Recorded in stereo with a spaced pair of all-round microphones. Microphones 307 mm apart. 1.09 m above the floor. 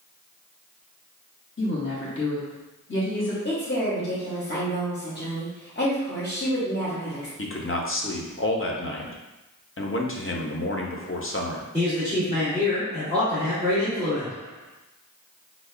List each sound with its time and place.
1.6 s a woman speaking: 40° left (ahead or behind), 0.8 m
3.5 s a woman speaking: 35° left (ahead or behind), 0.9 m
7.4 s a man speaking: 45° left (ahead or behind), 0.5 m
11.7 s a man speaking: 15° right (ahead or behind), 1.7 m